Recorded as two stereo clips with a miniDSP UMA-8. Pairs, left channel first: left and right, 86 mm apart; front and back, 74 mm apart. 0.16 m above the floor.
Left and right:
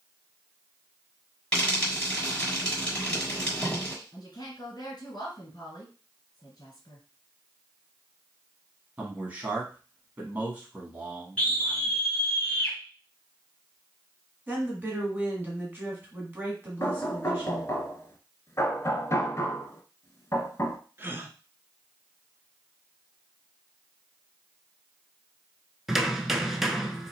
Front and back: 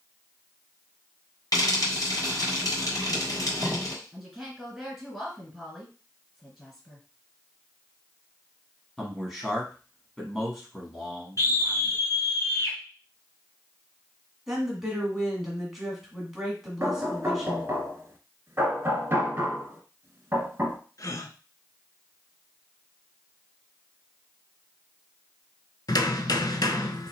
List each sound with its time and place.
1.5 s frying: 15° left, 2.5 m
4.1 s a woman speaking: 95° left, 2 m
9.0 s a man speaking: 80° right, 1.1 m
11.4 s a scream: 20° left, 1.9 m
14.5 s a woman speaking: 95° right, 1.5 m
16.8 s knocking: 130° left, 1.1 m
21.0 s a gasp: 30° right, 0.6 m
25.9 s hammering: 5° right, 0.5 m